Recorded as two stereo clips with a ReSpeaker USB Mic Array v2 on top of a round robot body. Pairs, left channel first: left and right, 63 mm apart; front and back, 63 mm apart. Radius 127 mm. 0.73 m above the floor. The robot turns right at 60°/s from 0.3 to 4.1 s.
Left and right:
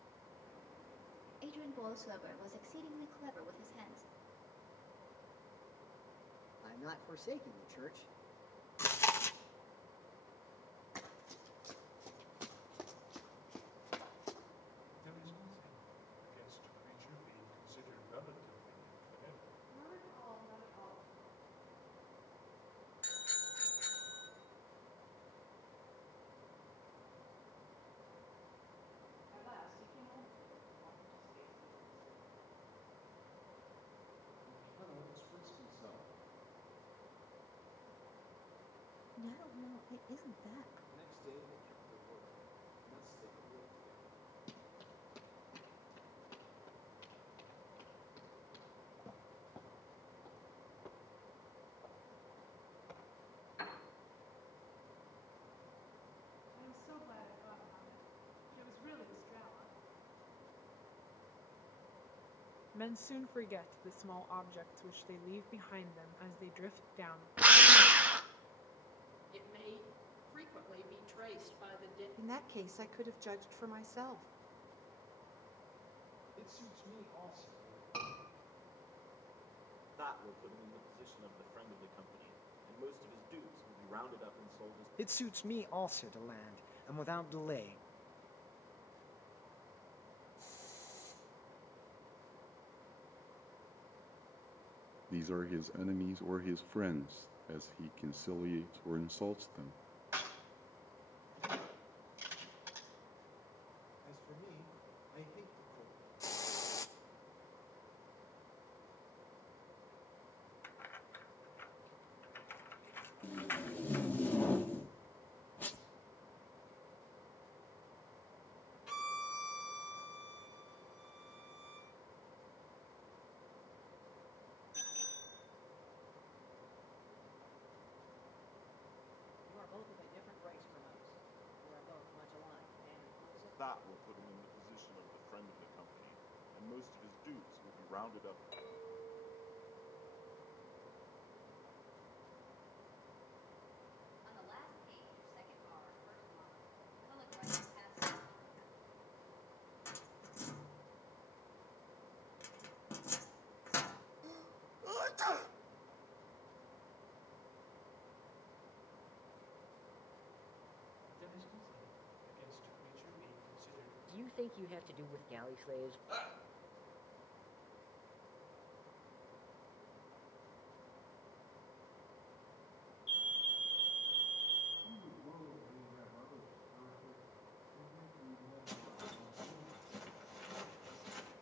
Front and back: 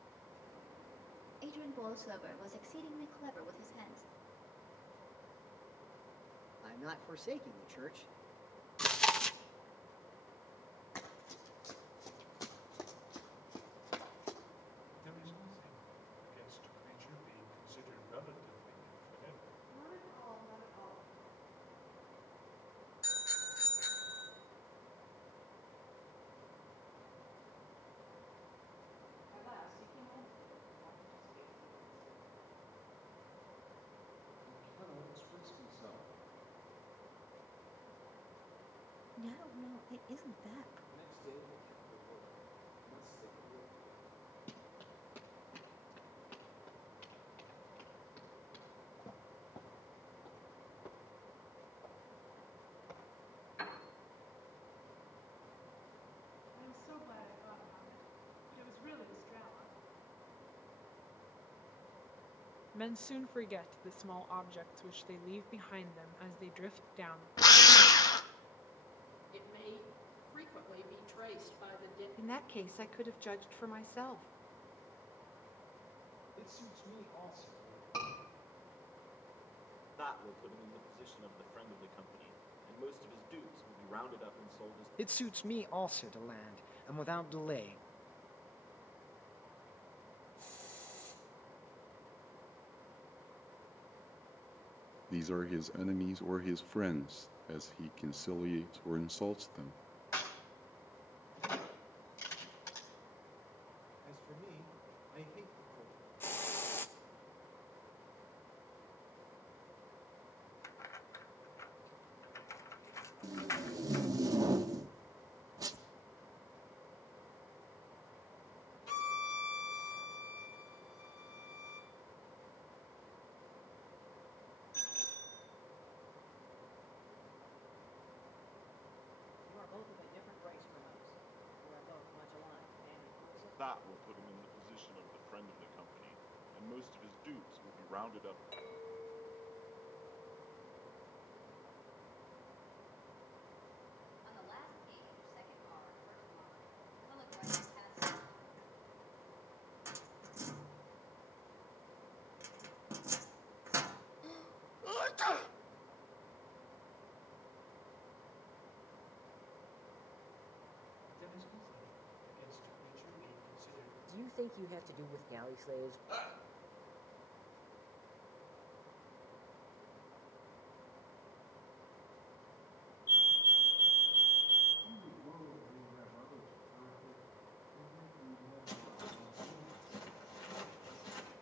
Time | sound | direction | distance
1.4 | a woman speaking | 160° right | 2.5 m
6.6 | a man speaking | 100° left | 1.3 m
8.8 | chewing | 75° left | 1.0 m
10.9 | running footsteps | 45° right | 3 m
14.9 | a man speaking | 55° left | 4.5 m
19.7 | a woman speaking | 20° left | 7 m
23.0 | a bicycle bell | 30° left | 2.5 m
29.3 | a woman speaking | 5° left | 7.5 m
34.5 | a man speaking | 45° left | 6.5 m
39.2 | a woman speaking | 95° left | 1.2 m
40.9 | a man speaking | 25° left | 3.5 m
44.5 | running footsteps | 65° left | 1.5 m
49.0 | footsteps | 20° left | 1.0 m
53.6 | a piano | 60° left | 5.5 m
56.5 | a woman speaking | 50° left | 7 m
62.7 | a woman speaking | 70° left | 0.8 m
67.4 | a drill | 25° right | 0.5 m
69.3 | a woman speaking | 10° right | 6.5 m
72.2 | a woman speaking | 60° right | 1.0 m
76.4 | a man speaking | 15° right | 2.5 m
77.9 | a scream | 20° left | 9 m
80.0 | a man speaking | 50° right | 1.4 m
85.0 | a man speaking | 55° left | 0.5 m
90.4 | a hiss | 55° left | 6 m
95.1 | a man speaking | 90° right | 0.6 m
100.1 | a crack | 35° right | 4 m
104.0 | a man speaking | 100° left | 1.8 m
106.2 | a hiss | 55° left | 0.7 m
110.6 | keys jangling | 35° left | 0.6 m
113.2 | tape being pulled | 150° left | 0.6 m
118.9 | a violin | 10° right | 3.5 m
124.7 | a bicycle bell | 40° right | 9 m
129.5 | a man speaking | 40° left | 1.9 m
133.6 | a man speaking | 110° left | 0.9 m
138.5 | a clink | 65° left | 3.5 m
144.2 | a woman speaking | 10° right | 7 m
147.3 | a cupboard door | 135° left | 0.9 m
154.2 | a sneeze | 70° right | 0.8 m
161.1 | a man speaking | 20° right | 8 m
164.1 | a man speaking | 155° right | 0.7 m
166.1 | a shout | straight ahead | 4.5 m
173.1 | a fire alarm | 20° right | 2 m
174.8 | a man speaking | 30° left | 7 m
178.7 | a rattle | 5° right | 3 m